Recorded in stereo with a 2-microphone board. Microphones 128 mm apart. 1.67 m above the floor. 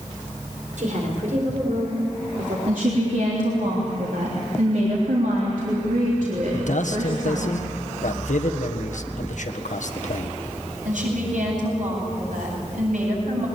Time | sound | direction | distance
0.8 | a woman speaking | 70° right (ahead or behind) | 5.5 m
2.7 | a woman speaking | 80° right | 3.5 m
6.5 | a man speaking | 70° left (ahead or behind) | 1.6 m
10.8 | a woman speaking | 75° right (ahead or behind) | 9 m